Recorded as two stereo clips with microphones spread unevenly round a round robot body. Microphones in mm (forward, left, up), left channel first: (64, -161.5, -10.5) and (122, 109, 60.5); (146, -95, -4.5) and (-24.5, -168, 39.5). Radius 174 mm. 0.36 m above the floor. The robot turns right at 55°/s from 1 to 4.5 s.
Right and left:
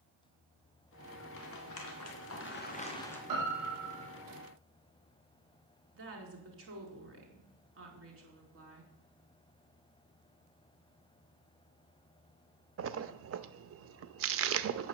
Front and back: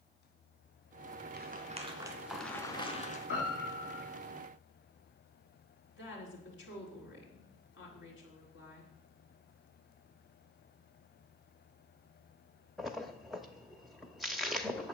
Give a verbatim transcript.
That is a betrothal ring, Aunt Rachel replied.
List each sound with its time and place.
1.4 s a rattle: 120° right, 2.5 m; by 3.2 s 20° right, 2.5 m
3.3 s a piano: 75° left, 3.5 m; by 4.0 s 115° left, 3.5 m
5.9 s a woman speaking: 35° left, 4 m
12.8 s a splash: 90° left, 0.6 m